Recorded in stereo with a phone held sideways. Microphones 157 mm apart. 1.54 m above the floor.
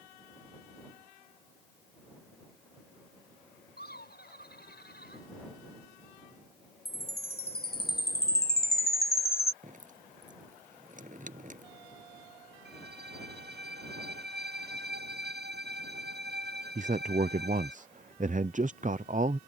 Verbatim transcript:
He set to work at once, and had just got all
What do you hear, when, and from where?
3.8 s laughter: 80° left
6.8 s a chime: 70° left (ahead or behind)
9.6 s dripping: 50° right (ahead or behind)
12.7 s a violin: 90° right
16.8 s a man speaking: 50° right (ahead or behind)